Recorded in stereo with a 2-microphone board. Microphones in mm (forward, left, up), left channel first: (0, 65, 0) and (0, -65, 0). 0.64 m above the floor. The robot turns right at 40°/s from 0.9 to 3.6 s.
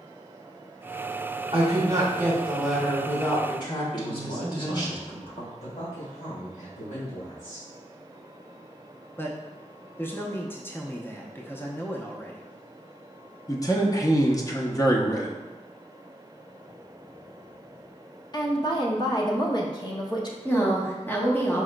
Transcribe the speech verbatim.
I could not get the letter without retracting his petition. The bucket hung at the windlass. But there's no need to tell me that, because I know it already. Lieutenant Haynes turned very red. And by and by the moment came of which... No, that will be all.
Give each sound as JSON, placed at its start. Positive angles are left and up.
{"t": 1.5, "sound": "a woman speaking", "azimuth_deg": -45, "distance_m": 1.5}
{"t": 3.9, "sound": "a man speaking", "side_deg": 45, "distance_m": 1.3}
{"t": 5.5, "sound": "a man speaking", "side_deg": 75, "distance_m": 2.0}
{"t": 9.2, "sound": "a man speaking", "side_deg": 15, "distance_m": 0.6}
{"t": 13.5, "sound": "a man speaking", "side_deg": 25, "distance_m": 0.6}
{"t": 18.3, "sound": "a woman speaking", "side_deg": 35, "distance_m": 0.7}
{"t": 20.4, "sound": "a woman speaking", "side_deg": 15, "distance_m": 1.0}